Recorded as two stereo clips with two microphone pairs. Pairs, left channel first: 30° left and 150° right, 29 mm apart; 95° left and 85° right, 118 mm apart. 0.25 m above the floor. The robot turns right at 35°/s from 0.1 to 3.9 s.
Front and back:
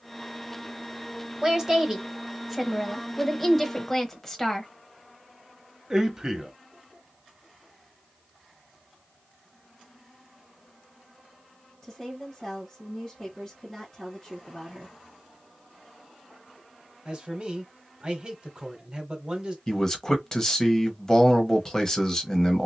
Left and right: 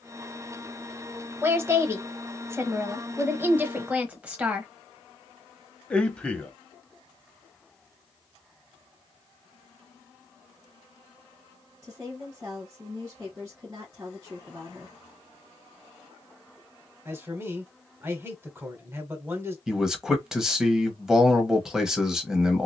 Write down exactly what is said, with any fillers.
"Where's Davy?" said Marilla, with an indifferent glance at the star. "Up here." To save themselves, the newspapers could not tell the truth about her. As for me, I hate the court and have but one des- He was quick to see vulnerable places in them all.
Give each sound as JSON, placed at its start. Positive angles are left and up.
{"t": 1.4, "sound": "a woman speaking", "azimuth_deg": -115, "distance_m": 1.0}
{"t": 5.9, "sound": "a man speaking", "azimuth_deg": 165, "distance_m": 1.0}
{"t": 11.8, "sound": "a woman speaking", "azimuth_deg": -45, "distance_m": 1.8}
{"t": 17.1, "sound": "a man speaking", "azimuth_deg": -135, "distance_m": 1.4}
{"t": 19.7, "sound": "a man speaking", "azimuth_deg": -10, "distance_m": 1.0}